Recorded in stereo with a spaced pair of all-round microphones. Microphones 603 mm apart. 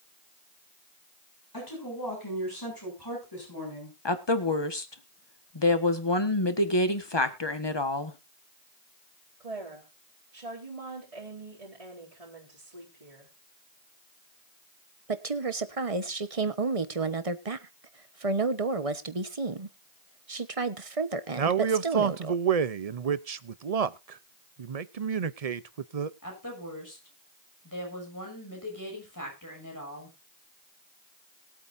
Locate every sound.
1.5 s a woman speaking: 35° left (ahead or behind), 7 m; by 4.0 s 40° left (ahead or behind), 8 m
4.0 s a woman speaking: 45° left (ahead or behind), 1.6 m
9.4 s a woman speaking: 75° right (ahead or behind), 4.5 m
15.1 s a woman speaking: 65° right (ahead or behind), 1.3 m
21.4 s a man speaking: 75° right (ahead or behind), 0.8 m
26.2 s a woman speaking: 30° left (ahead or behind), 7 m